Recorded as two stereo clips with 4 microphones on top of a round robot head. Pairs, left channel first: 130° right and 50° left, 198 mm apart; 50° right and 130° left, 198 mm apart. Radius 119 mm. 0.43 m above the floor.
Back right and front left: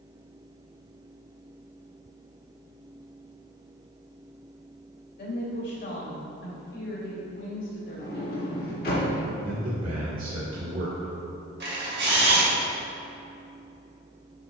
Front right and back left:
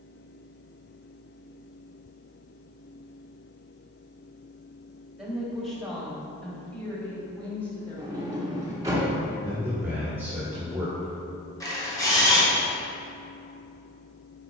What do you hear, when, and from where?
5.2 s a woman speaking: 140° right, 1.9 m; by 9.0 s 125° right, 4 m
8.0 s a sliding door: 160° right, 1.7 m
9.4 s a man speaking: 55° left, 1.8 m
11.6 s a camera shutter: 20° left, 1.9 m